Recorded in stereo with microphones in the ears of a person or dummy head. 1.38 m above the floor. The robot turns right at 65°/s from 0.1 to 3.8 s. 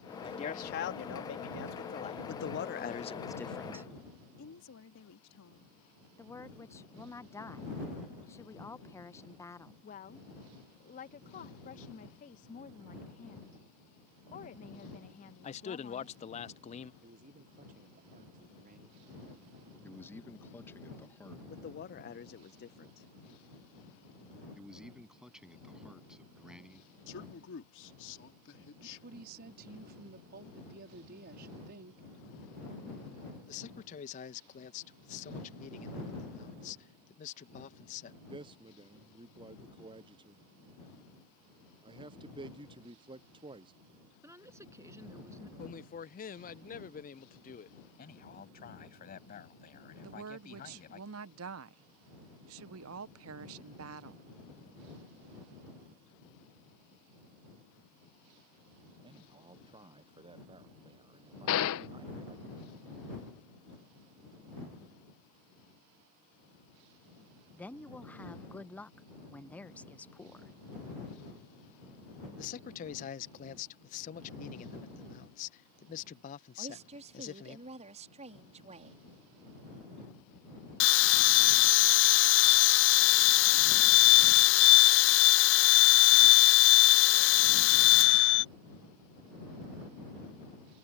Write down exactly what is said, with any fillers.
Dearest child, you know, made me dance with delight. With the water adders, it was different. In Zor, they reached home. The word which will not die. Should we all perish in battle? Well, like a cloth brushing my face more than like a hand. Or it may have been a hand. I stood and watched the last gleam. It was even clutching at the heart of the ring. It was even clutching at the heart. With the water adders, it was different. It was even clutching at the heart of Granny. Certain groups sought the hedge. What he said to you from the pulpit the other day, I should think. The secretary's eyes glanced with so much meaning in them at the notes that Mister Boffin said, "Yes, madame," replied the coadjutor. "I have to beg you to reflect twice." But on this occasion, there was no... Only for him, I'd never been able to do it. Anyhow, I'll try for that barrel there, and if I get behind it, I... The word which will not die. Should we all perish in battle? Anyhow, I'll try for that barrel there, and if I get behind it, I... Then you will have good luck when theirs is poor. The secretary's eyes glanced with so much meaning in them at the notes that Mister Boffin said, Oysters as if in, in rather a strange way.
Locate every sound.
0.2 s a man speaking: 25° left; by 2.3 s 160° left
2.3 s a man speaking: 95° left; by 3.9 s 165° right
4.4 s a woman speaking: 75° left (ahead or behind)
6.2 s a woman speaking: 15° left (ahead or behind)
9.8 s a woman speaking: 45° left (ahead or behind)
15.4 s a man speaking: 35° left (ahead or behind)
17.0 s a man speaking: 35° right (ahead or behind)
19.8 s a man speaking: 10° left (ahead or behind)
21.5 s a man speaking: 45° left (ahead or behind)
24.6 s a man speaking: 5° right (ahead or behind)
27.1 s a man speaking: 70° left (ahead or behind)
28.8 s a woman speaking: 55° right (ahead or behind)
33.5 s a man speaking: 45° left (ahead or behind)
38.3 s a man speaking: 20° right (ahead or behind)
44.2 s a woman speaking: 15° right (ahead or behind)
45.6 s a man speaking: 40° left (ahead or behind)
48.0 s a man speaking: 45° left (ahead or behind)
50.0 s a woman speaking: 75° right (ahead or behind)
59.0 s a man speaking: 25° right (ahead or behind)
61.5 s a gunshot: 80° left
67.5 s a woman speaking: 10° left (ahead or behind)
72.4 s a man speaking: 45° left (ahead or behind)
76.6 s a woman speaking: 30° right (ahead or behind)
80.8 s a bell: 65° left (ahead or behind)